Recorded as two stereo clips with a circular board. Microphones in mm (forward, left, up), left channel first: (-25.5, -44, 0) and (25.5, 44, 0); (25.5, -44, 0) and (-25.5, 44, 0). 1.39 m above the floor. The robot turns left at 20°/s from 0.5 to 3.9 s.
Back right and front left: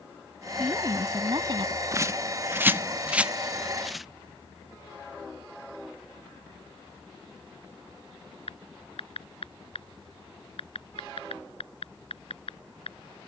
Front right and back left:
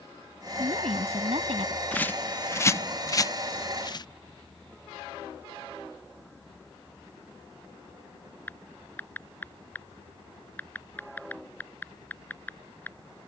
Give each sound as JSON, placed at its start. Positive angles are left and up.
{"t": 0.6, "sound": "a woman speaking", "azimuth_deg": 120}
{"t": 1.9, "sound": "a bird", "azimuth_deg": 10}
{"t": 8.5, "sound": "typing on a keyboard", "azimuth_deg": -130}